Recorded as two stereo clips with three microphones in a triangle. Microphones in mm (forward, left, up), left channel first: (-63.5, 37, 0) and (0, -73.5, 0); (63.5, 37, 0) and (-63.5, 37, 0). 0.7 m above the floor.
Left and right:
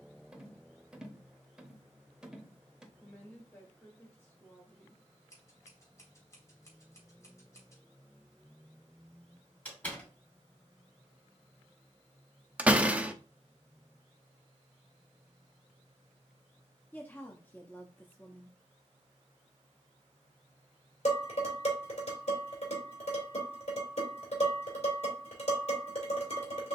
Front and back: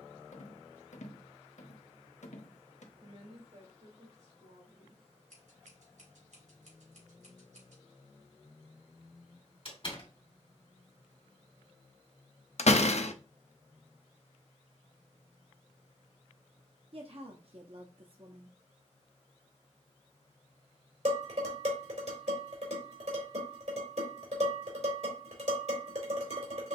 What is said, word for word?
Manufactured suavely. Yet how he had loved this woman.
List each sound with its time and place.
0.3 s a rattle: 20° left, 0.8 m
3.0 s a woman speaking: 170° right, 3 m
5.3 s scissors: 175° right, 3 m
9.7 s a door slam: 45° left, 2 m
12.6 s a door slam: 15° left, 0.5 m
16.9 s a woman speaking: 170° right, 0.8 m
21.1 s dishes clattering: 155° left, 2 m